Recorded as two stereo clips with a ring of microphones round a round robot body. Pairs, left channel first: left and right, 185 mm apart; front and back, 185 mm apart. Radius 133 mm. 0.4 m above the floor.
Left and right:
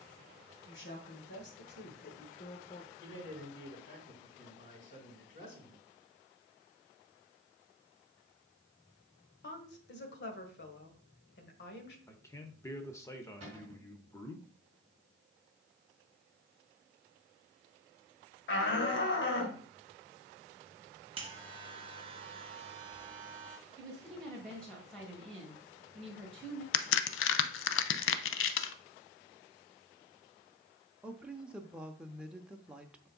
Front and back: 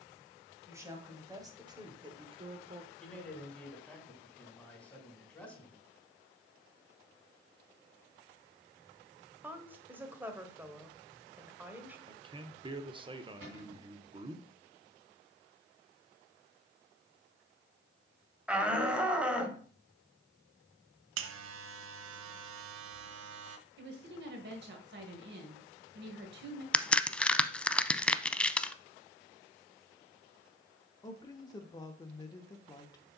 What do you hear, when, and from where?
0.7 s a woman speaking: 105° left, 2 m; by 2.9 s 150° left, 1.0 m
3.0 s a man speaking: 85° left, 3 m
9.4 s a woman speaking: 100° left, 1.5 m
12.1 s a man speaking: 150° left, 0.9 m
13.4 s a cupboard door: 155° right, 4 m
18.5 s a shout: 95° left, 1.9 m
21.2 s a buzzer: 160° right, 0.6 m
23.8 s a woman speaking: straight behind, 1.6 m
26.7 s a crack: 85° left, 0.6 m
31.0 s a woman speaking: 15° right, 0.8 m